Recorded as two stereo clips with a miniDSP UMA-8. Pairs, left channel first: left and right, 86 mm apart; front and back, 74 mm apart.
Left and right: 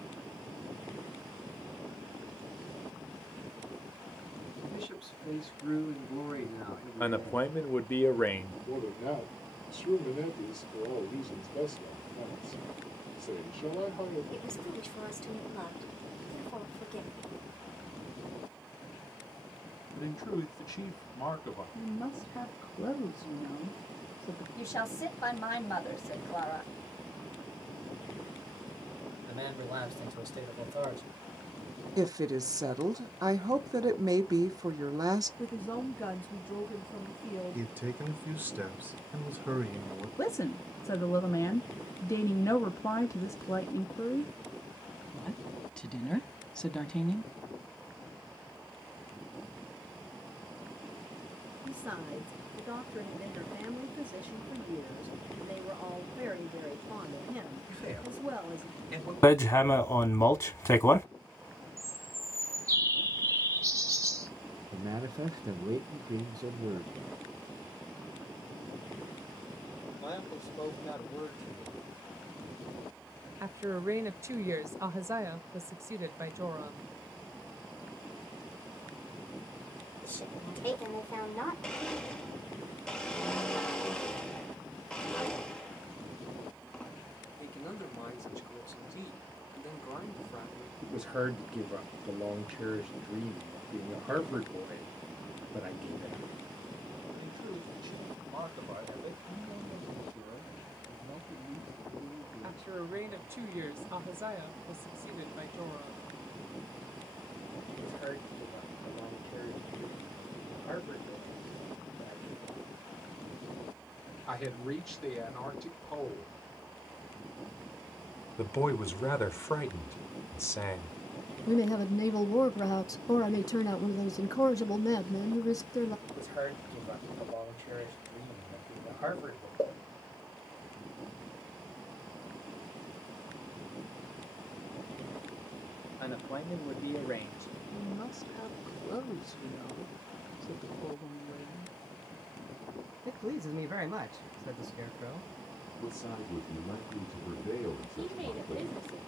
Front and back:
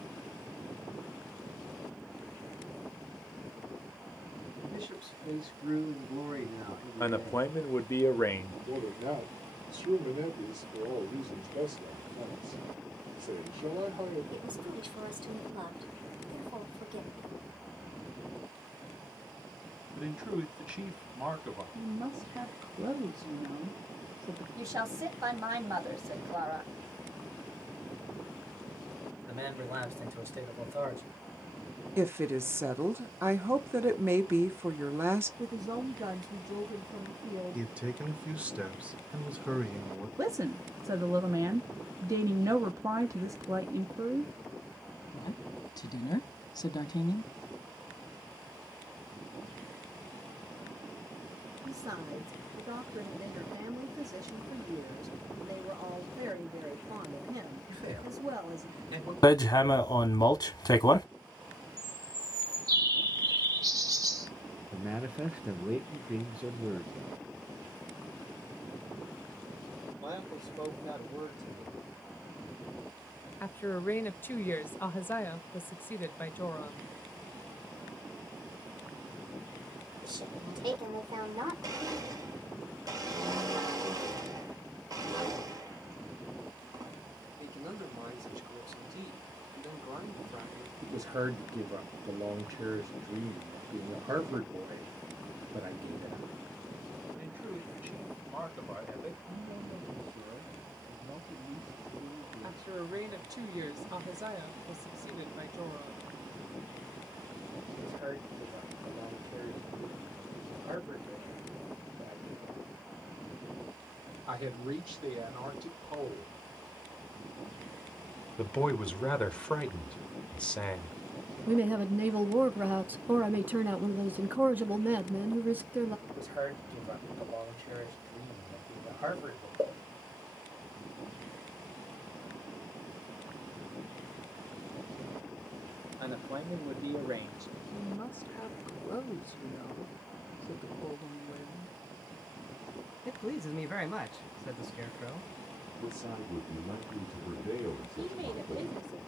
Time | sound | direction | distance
4.6 | a man speaking | 175° right | 4 m
7.0 | a man speaking | 35° left | 0.6 m
8.7 | a man speaking | straight behind | 3 m
14.3 | a woman speaking | 170° left | 3 m
20.0 | a man speaking | 110° left | 1.3 m
21.8 | a woman speaking | 140° left | 1.2 m
24.6 | a woman speaking | 140° left | 2 m
29.3 | a man speaking | 130° right | 2 m
32.0 | a woman speaking | 125° right | 0.7 m
35.4 | a woman speaking | 155° left | 1.1 m
37.5 | a man speaking | 130° right | 1.0 m
40.2 | a woman speaking | 140° left | 0.7 m
45.1 | a woman speaking | 10° left | 0.7 m
51.6 | a woman speaking | 160° right | 1.3 m
57.7 | a man speaking | 170° left | 3.5 m
59.2 | hammering | 35° left | 0.9 m
61.8 | a bird | 145° right | 0.9 m
64.7 | a man speaking | 115° right | 0.6 m
70.0 | a man speaking | 145° left | 3.5 m
73.4 | a woman speaking | 50° right | 0.6 m
80.0 | a woman speaking | 160° left | 2.5 m
81.6 | a blender | 170° left | 1.2 m
87.4 | a man speaking | 145° left | 2 m
90.8 | a man speaking | 170° right | 1.0 m
97.1 | a man speaking | 120° right | 1.9 m
99.3 | a man speaking | 170° right | 1.9 m
102.4 | a woman speaking | 150° right | 1.3 m
107.7 | a man speaking | 155° left | 3 m
114.3 | a man speaking | 175° left | 3.5 m
118.4 | a man speaking | 60° left | 0.9 m
121.5 | a woman speaking | 120° left | 0.6 m
126.1 | a man speaking | 150° right | 2 m
129.6 | a pop | 140° left | 2.5 m
136.0 | a man speaking | 145° left | 0.8 m
137.7 | a woman speaking | 55° left | 0.7 m
143.1 | a man speaking | 85° right | 1.3 m
145.8 | a man speaking | 140° left | 1.9 m
148.0 | a woman speaking | straight behind | 2.5 m